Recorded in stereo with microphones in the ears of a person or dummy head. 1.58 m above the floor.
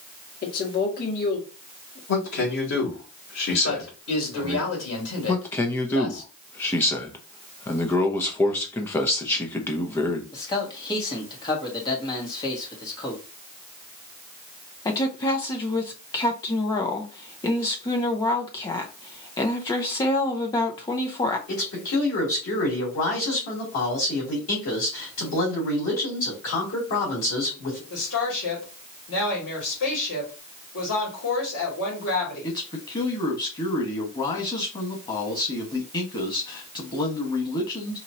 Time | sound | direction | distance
0.4 | a woman speaking | 50° left (ahead or behind) | 1.6 m
2.1 | a man speaking | 75° left (ahead or behind) | 2 m
3.6 | a man speaking | 85° left | 3 m
5.3 | a man speaking | 15° left (ahead or behind) | 0.8 m
10.3 | a man speaking | 25° left (ahead or behind) | 1.5 m
14.8 | a woman speaking | 20° left (ahead or behind) | 0.7 m
21.5 | a man speaking | 75° left (ahead or behind) | 2.5 m
27.9 | a woman speaking | 80° left | 3 m
32.4 | a man speaking | 25° left (ahead or behind) | 1.1 m